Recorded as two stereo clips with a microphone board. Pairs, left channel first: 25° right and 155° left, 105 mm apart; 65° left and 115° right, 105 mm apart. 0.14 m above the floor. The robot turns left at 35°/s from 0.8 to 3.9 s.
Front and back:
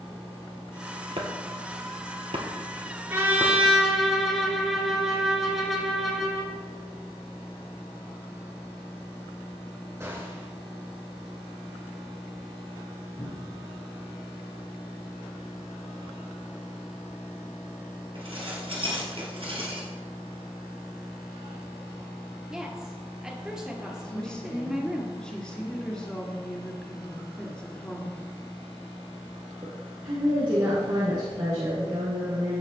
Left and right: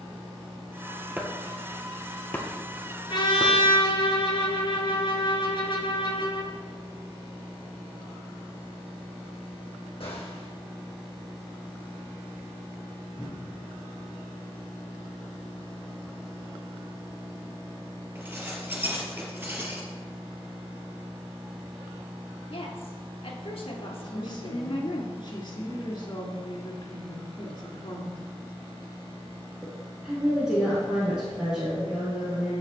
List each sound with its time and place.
1.2 s chopping: straight behind, 1.5 m; by 3.5 s 95° left, 1.5 m
3.1 s a trumpet: 100° left, 1.8 m; by 6.5 s 70° left, 1.8 m
10.0 s a gunshot: 95° left, 2.5 m
13.2 s a cupboard door: 5° right, 2.0 m
18.1 s dishes clattering: straight behind, 2 m
22.5 s a woman speaking: 75° left, 2 m
24.0 s a woman speaking: 55° left, 2.5 m
29.6 s a woman speaking: 165° left, 3 m